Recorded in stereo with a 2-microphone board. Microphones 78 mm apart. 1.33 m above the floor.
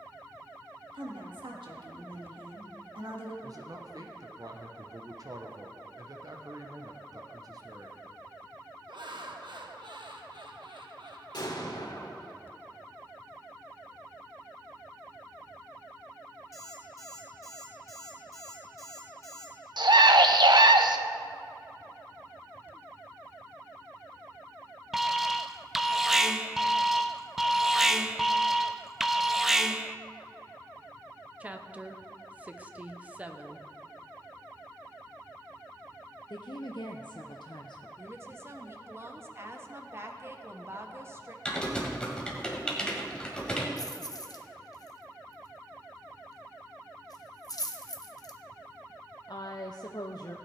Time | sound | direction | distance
0.9 | a woman speaking | 90° right | 1.9 m
3.4 | a man speaking | 50° right (ahead or behind) | 0.9 m
8.9 | laughter | 70° right (ahead or behind) | 1.3 m
11.3 | an explosion | 65° left (ahead or behind) | 1.6 m
16.5 | an alarm clock | 40° left (ahead or behind) | 4 m
19.8 | a scream | 65° right (ahead or behind) | 0.9 m
24.9 | an alarm | 5° right (ahead or behind) | 0.5 m
31.4 | a woman speaking | 20° right (ahead or behind) | 0.7 m
36.3 | a woman speaking | 70° left (ahead or behind) | 0.7 m
38.0 | a woman speaking | 30° right (ahead or behind) | 1.0 m
41.5 | typing on a keyboard | 10° left (ahead or behind) | 1.8 m
43.8 | keys jangling | 50° left (ahead or behind) | 0.8 m
49.3 | a woman speaking | 60° left (ahead or behind) | 0.5 m